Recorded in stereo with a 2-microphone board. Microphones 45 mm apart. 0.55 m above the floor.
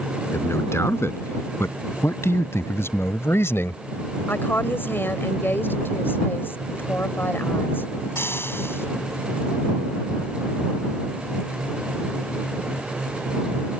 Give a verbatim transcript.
I have no doubt of it. But what do you think of his mode of reasoning? I caught his hand and gazed into his face with horrified eyes.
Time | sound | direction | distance
0.3 | a man speaking | 70° left (ahead or behind) | ?
4.3 | a woman speaking | 50° left (ahead or behind) | ?
8.2 | frying | 55° left (ahead or behind) | ?